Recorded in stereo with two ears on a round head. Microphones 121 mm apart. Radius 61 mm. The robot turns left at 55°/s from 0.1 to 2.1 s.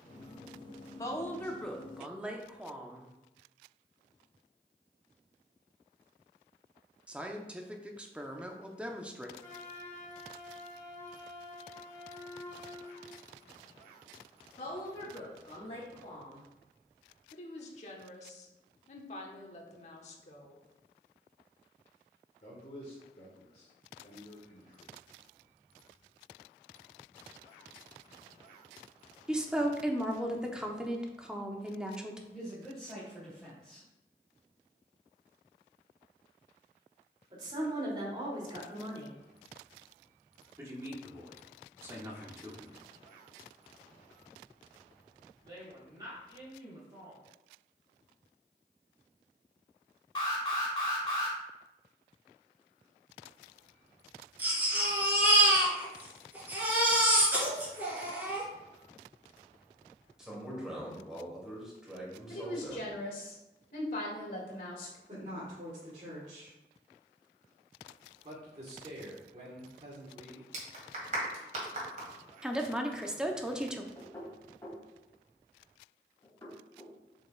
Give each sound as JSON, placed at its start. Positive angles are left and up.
{"t": 1.0, "sound": "a woman speaking", "azimuth_deg": 45, "distance_m": 0.8}
{"t": 7.1, "sound": "a man speaking", "side_deg": -10, "distance_m": 0.7}
{"t": 9.4, "sound": "a flute", "side_deg": 25, "distance_m": 1.4}
{"t": 14.6, "sound": "a woman speaking", "side_deg": 40, "distance_m": 1.6}
{"t": 17.3, "sound": "a woman speaking", "side_deg": 50, "distance_m": 1.2}
{"t": 22.4, "sound": "a man speaking", "side_deg": 45, "distance_m": 1.5}
{"t": 29.3, "sound": "a woman speaking", "side_deg": -5, "distance_m": 0.8}
{"t": 32.3, "sound": "a man speaking", "side_deg": 0, "distance_m": 2.5}
{"t": 37.3, "sound": "a woman speaking", "side_deg": -35, "distance_m": 2.0}
{"t": 40.6, "sound": "a man speaking", "side_deg": -20, "distance_m": 1.7}
{"t": 45.4, "sound": "a woman speaking", "side_deg": -30, "distance_m": 3.0}
{"t": 50.1, "sound": "an alarm", "side_deg": 35, "distance_m": 2.5}
{"t": 54.4, "sound": "a baby crying", "side_deg": -15, "distance_m": 3.0}
{"t": 60.2, "sound": "a man speaking", "side_deg": -5, "distance_m": 2.5}
{"t": 62.3, "sound": "a woman speaking", "side_deg": 65, "distance_m": 2.0}
{"t": 65.1, "sound": "a woman speaking", "side_deg": -50, "distance_m": 2.5}
{"t": 68.2, "sound": "a man speaking", "side_deg": -50, "distance_m": 2.0}
{"t": 70.5, "sound": "a clap", "side_deg": -55, "distance_m": 2.5}
{"t": 72.4, "sound": "a woman speaking", "side_deg": -5, "distance_m": 0.6}
{"t": 74.0, "sound": "knocking", "side_deg": 20, "distance_m": 2.5}